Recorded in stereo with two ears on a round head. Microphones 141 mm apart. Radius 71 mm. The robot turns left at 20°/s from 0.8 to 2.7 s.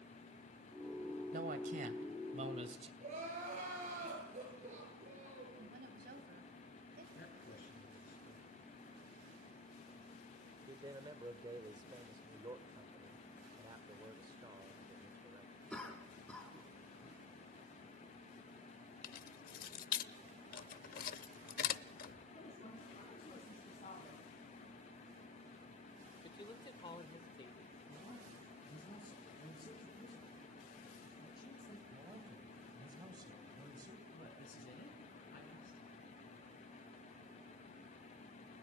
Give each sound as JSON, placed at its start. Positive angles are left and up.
{"t": 1.3, "sound": "a man speaking", "side_deg": -55, "distance_m": 2.0}
{"t": 3.0, "sound": "crying", "side_deg": -45, "distance_m": 9.0}
{"t": 5.6, "sound": "a woman speaking", "side_deg": -60, "distance_m": 2.0}
{"t": 7.1, "sound": "a man speaking", "side_deg": 60, "distance_m": 6.0}
{"t": 10.7, "sound": "a man speaking", "side_deg": -25, "distance_m": 1.1}
{"t": 15.7, "sound": "a cough", "side_deg": 5, "distance_m": 3.5}
{"t": 19.0, "sound": "keys jangling", "side_deg": 55, "distance_m": 0.8}
{"t": 22.3, "sound": "a woman speaking", "side_deg": 40, "distance_m": 4.0}
{"t": 26.2, "sound": "a man speaking", "side_deg": 30, "distance_m": 1.0}
{"t": 27.9, "sound": "a man speaking", "side_deg": 30, "distance_m": 6.0}
{"t": 31.9, "sound": "a man speaking", "side_deg": -30, "distance_m": 2.5}
{"t": 34.1, "sound": "a woman speaking", "side_deg": 60, "distance_m": 5.0}